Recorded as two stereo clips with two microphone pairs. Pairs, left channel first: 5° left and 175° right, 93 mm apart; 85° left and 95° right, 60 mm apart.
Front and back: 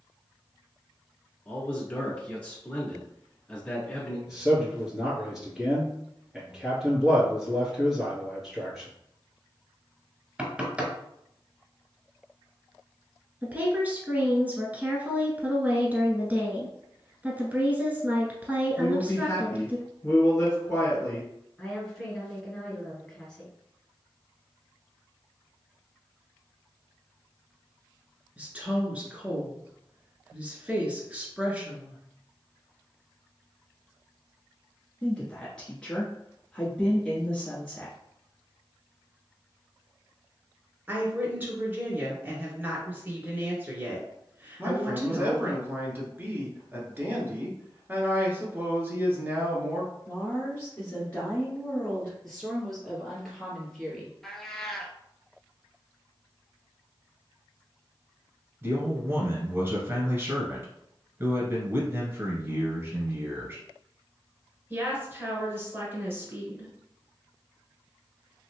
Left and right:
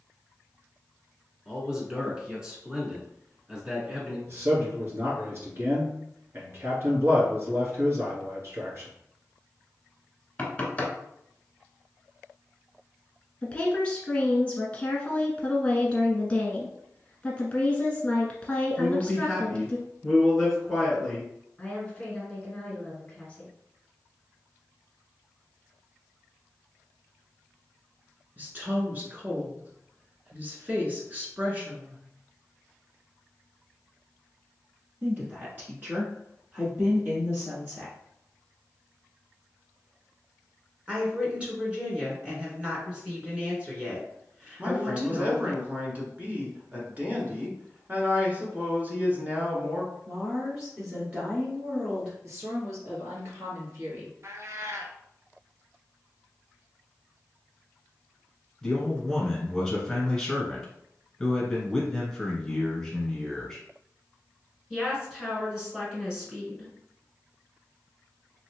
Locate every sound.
1.4 s a man speaking: 35° right, 1.4 m
4.3 s a man speaking: 90° right, 1.8 m
10.4 s knocking: 125° left, 0.9 m
13.4 s a woman speaking: 130° left, 1.2 m
18.8 s a man speaking: straight ahead, 1.9 m
21.6 s a woman speaking: 70° left, 1.6 m
28.4 s a woman speaking: 115° right, 1.1 m
35.0 s a woman speaking: 70° right, 1.4 m
40.9 s a woman speaking: 145° right, 1.5 m
44.6 s a man speaking: 130° right, 1.2 m
50.0 s a woman speaking: 45° right, 1.7 m
52.2 s a woman speaking: 80° right, 2.0 m
54.2 s a cat meowing: 80° right, 0.6 m
58.6 s a man speaking: 160° left, 1.5 m
64.7 s a woman speaking: 165° right, 1.6 m